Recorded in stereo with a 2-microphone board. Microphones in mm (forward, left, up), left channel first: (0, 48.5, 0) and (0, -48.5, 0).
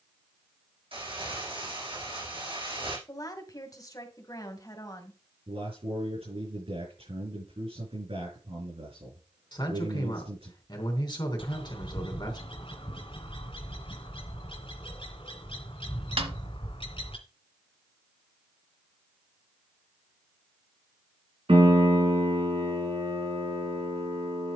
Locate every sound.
0.9 s crumpling: 65° right (ahead or behind), 5 m
3.1 s a woman speaking: 40° left (ahead or behind), 2 m
5.5 s a man speaking: 70° right (ahead or behind), 5.5 m
9.5 s a man speaking: 45° left (ahead or behind), 3 m
11.4 s a bird: 65° left (ahead or behind), 1.8 m
16.2 s a snare drum: 70° right (ahead or behind), 1.3 m
21.5 s a piano: 70° right (ahead or behind), 2.0 m